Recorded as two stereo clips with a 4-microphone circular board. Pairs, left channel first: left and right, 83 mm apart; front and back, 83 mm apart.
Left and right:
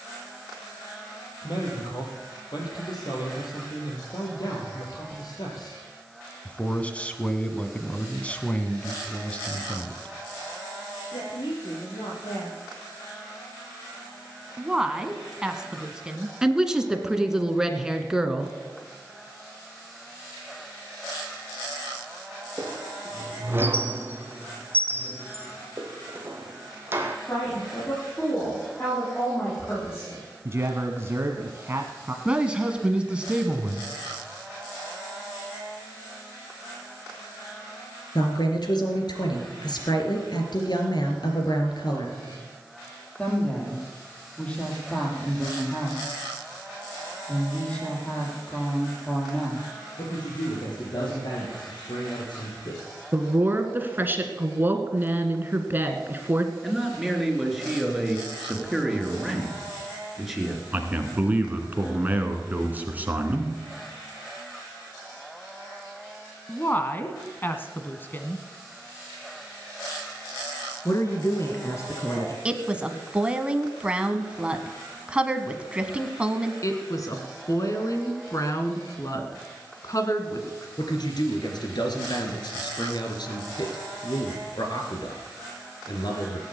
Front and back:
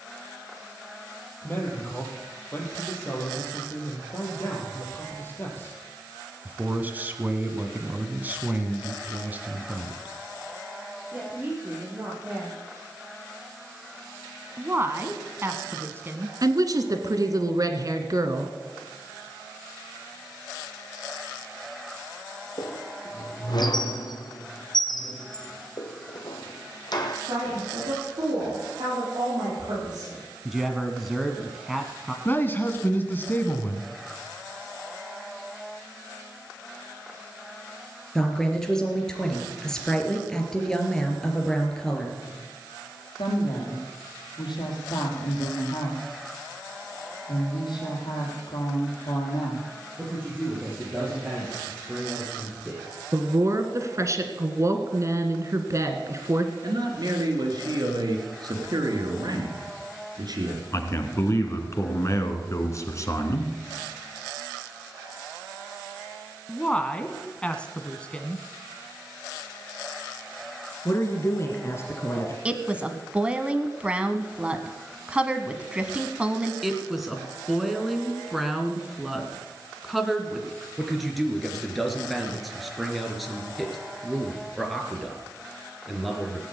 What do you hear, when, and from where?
1.4 s a man speaking: 60° left, 4.5 m
6.5 s a man speaking: 145° left, 1.4 m
11.1 s a woman speaking: 115° left, 5 m
14.6 s a woman speaking: 160° right, 1.3 m
16.4 s a woman speaking: 170° right, 1.5 m
22.6 s a squeak: 25° right, 1.7 m
27.3 s a woman speaking: 150° left, 9.5 m
30.4 s a man speaking: 95° right, 1.2 m
32.2 s a man speaking: 25° right, 1.1 m
38.1 s a woman speaking: 80° left, 3 m
43.2 s a woman speaking: 15° left, 5 m
50.0 s a man speaking: 110° left, 4.5 m
53.1 s a woman speaking: 145° right, 1.8 m
56.6 s a man speaking: straight behind, 3 m
60.7 s a man speaking: 30° right, 1.7 m
66.5 s a woman speaking: 60° left, 1.3 m
70.8 s a woman speaking: 45° left, 1.9 m
72.5 s a woman speaking: 135° right, 1.2 m
76.6 s a woman speaking: 90° left, 1.9 m
80.8 s a man speaking: 90° left, 2.5 m